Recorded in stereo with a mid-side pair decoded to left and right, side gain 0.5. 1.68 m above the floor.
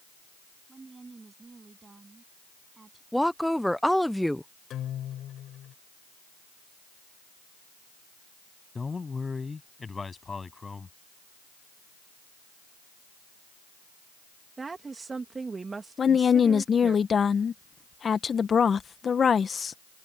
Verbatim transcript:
When the onion is nearly done, add... Walk over, all of you! Don't worry, advised Polychrome. That is something we must When consider. The onion is nearly done, add to the broth the rice.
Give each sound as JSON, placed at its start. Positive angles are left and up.
{"t": 0.7, "sound": "a woman speaking", "azimuth_deg": -25}
{"t": 3.1, "sound": "a woman speaking", "azimuth_deg": 0}
{"t": 4.7, "sound": "a guitar", "azimuth_deg": 60}
{"t": 8.8, "sound": "a man speaking", "azimuth_deg": 25}
{"t": 14.6, "sound": "a woman speaking", "azimuth_deg": -30}
{"t": 16.0, "sound": "a woman speaking", "azimuth_deg": 35}